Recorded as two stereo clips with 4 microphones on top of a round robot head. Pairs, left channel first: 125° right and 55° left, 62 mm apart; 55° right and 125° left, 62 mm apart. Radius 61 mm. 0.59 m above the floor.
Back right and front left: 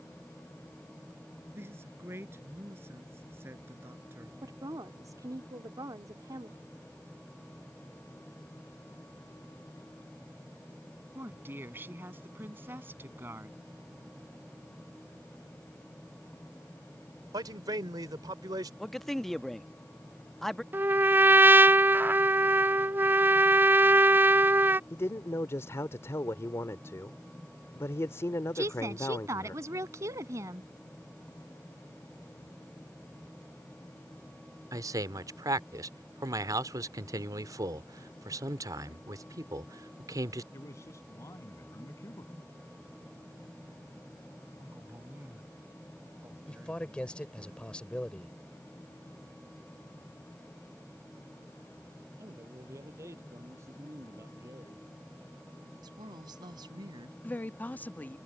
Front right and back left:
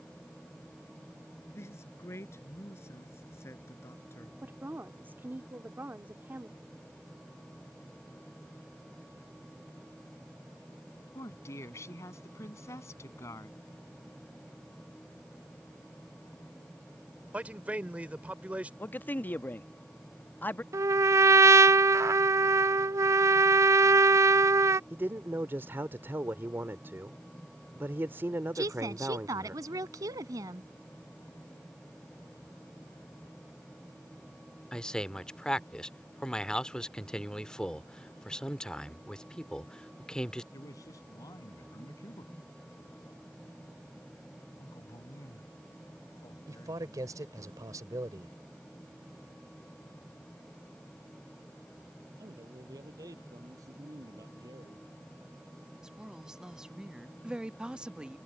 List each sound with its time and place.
1.5 s a man speaking: straight ahead
4.4 s a woman speaking: 75° left
11.2 s a woman speaking: 5° right
17.3 s a man speaking: 60° left
18.8 s a man speaking: 45° right
20.7 s a trumpet: 105° left
24.9 s a man speaking: 175° right
28.6 s a woman speaking: 100° left
34.7 s a man speaking: 25° left
40.5 s a man speaking: 85° right
44.6 s a man speaking: 10° right
46.5 s a man speaking: 160° left
52.2 s a man speaking: 100° left
55.8 s a woman speaking: 50° left
57.2 s a woman speaking: 165° right